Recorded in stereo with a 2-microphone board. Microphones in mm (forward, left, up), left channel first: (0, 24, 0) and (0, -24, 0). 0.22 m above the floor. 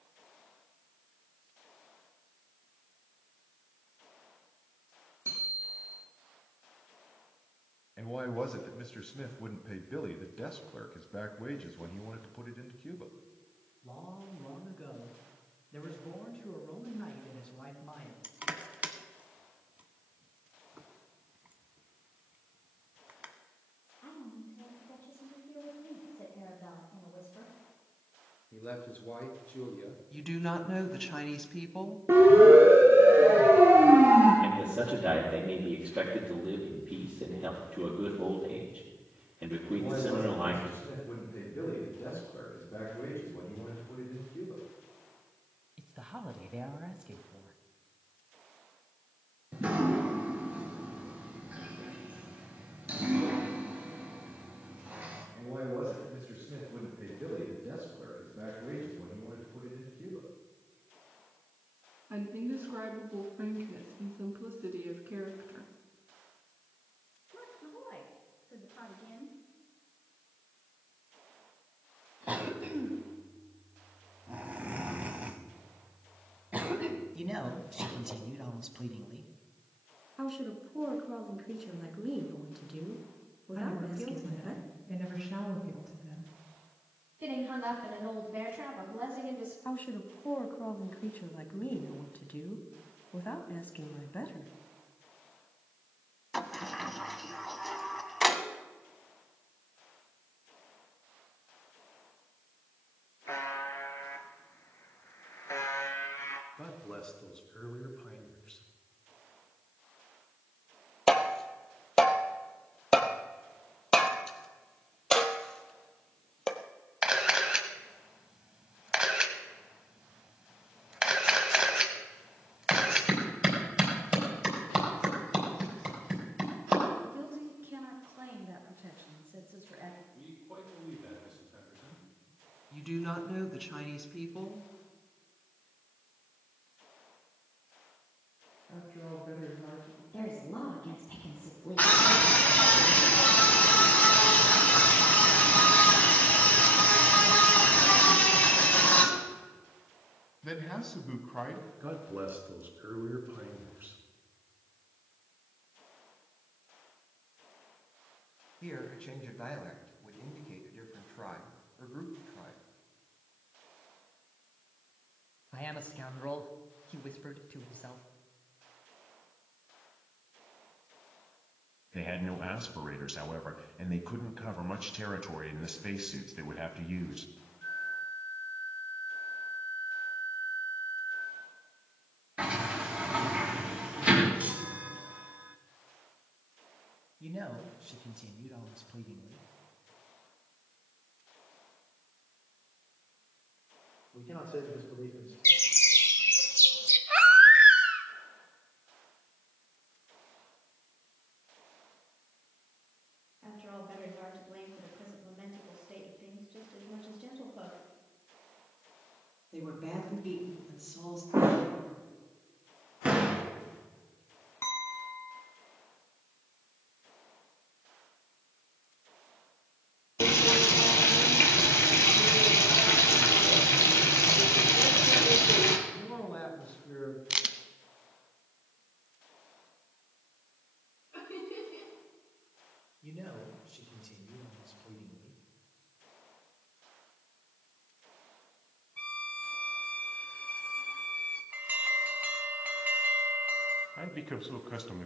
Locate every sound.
5.2 s a bicycle bell: 75° left (ahead or behind), 7 m
8.0 s a man speaking: 15° left (ahead or behind), 1.0 m
13.8 s a man speaking: 25° left (ahead or behind), 2.5 m
18.2 s crushing: 35° right (ahead or behind), 1.0 m
24.0 s a woman speaking: 60° left (ahead or behind), 5.5 m
28.5 s a man speaking: 40° left (ahead or behind), 3 m
30.1 s a woman speaking: 5° left (ahead or behind), 1.2 m
32.1 s a siren: 60° right (ahead or behind), 4 m; by 34.3 s 55° right (ahead or behind), 6 m
34.4 s a man speaking: 30° right (ahead or behind), 4 m
39.7 s a man speaking: 65° left (ahead or behind), 8 m
45.8 s a woman speaking: 20° right (ahead or behind), 1.0 m
49.5 s dripping: 35° right (ahead or behind), 2.5 m
55.4 s a man speaking: 35° right (ahead or behind), 4 m
62.1 s a woman speaking: 50° right (ahead or behind), 2 m
67.3 s a woman speaking: 40° left (ahead or behind), 3.5 m
72.3 s a cough: 35° right (ahead or behind), 1.5 m
77.2 s a man speaking: 10° right (ahead or behind), 1.5 m
80.2 s a woman speaking: 5° right (ahead or behind), 2.5 m
83.5 s a woman speaking: 5° right (ahead or behind), 3.5 m
87.2 s a woman speaking: 45° right (ahead or behind), 2 m
89.7 s a woman speaking: 35° left (ahead or behind), 1.4 m
96.3 s a sliding door: centre (ahead or behind), 1.0 m
103.3 s a buzzer: 75° left (ahead or behind), 1.4 m
106.6 s a man speaking: 15° left (ahead or behind), 2 m
111.1 s tapping: 10° left (ahead or behind), 1.1 m
117.0 s a camera shutter: 20° right (ahead or behind), 1.2 m
122.7 s a clap: 15° right (ahead or behind), 4 m
127.0 s a woman speaking: 55° right (ahead or behind), 3.5 m
130.1 s a man speaking: 10° right (ahead or behind), 7.5 m
132.7 s a woman speaking: centre (ahead or behind), 2 m
138.7 s a woman speaking: 40° left (ahead or behind), 3.5 m
140.1 s a woman speaking: 45° left (ahead or behind), 3 m
141.8 s a scream: 40° left (ahead or behind), 2 m
150.4 s a man speaking: 10° left (ahead or behind), 1.5 m
151.8 s a man speaking: 45° right (ahead or behind), 2.5 m
158.6 s a man speaking: 20° left (ahead or behind), 1.7 m
165.5 s a man speaking: 30° left (ahead or behind), 1.1 m
171.9 s a man speaking: 10° right (ahead or behind), 1.0 m
177.6 s a flute: 50° left (ahead or behind), 2 m
182.4 s a sliding door: 25° right (ahead or behind), 4 m
184.4 s a chime: 30° right (ahead or behind), 0.7 m
187.2 s a man speaking: 15° right (ahead or behind), 1.1 m
194.1 s a man speaking: 35° left (ahead or behind), 5.5 m
195.4 s a bird: 65° left (ahead or behind), 0.6 m
197.1 s a baby crying: 25° right (ahead or behind), 0.8 m
203.4 s a woman speaking: 20° right (ahead or behind), 6 m
209.5 s a woman speaking: centre (ahead or behind), 7 m
211.3 s a thud: 65° right (ahead or behind), 3 m
213.0 s a door slam: 30° right (ahead or behind), 2.5 m
214.6 s a clink: 60° left (ahead or behind), 1.7 m
220.2 s frying: 65° left (ahead or behind), 1.5 m
225.9 s a man speaking: 35° left (ahead or behind), 3 m
227.3 s a crack: 20° right (ahead or behind), 0.7 m
231.1 s laughter: 55° left (ahead or behind), 6 m
233.0 s a man speaking: 5° right (ahead or behind), 4 m
239.0 s a violin: 30° left (ahead or behind), 1.1 m
241.5 s an alarm: 40° right (ahead or behind), 1.9 m
244.0 s a man speaking: 10° right (ahead or behind), 1.2 m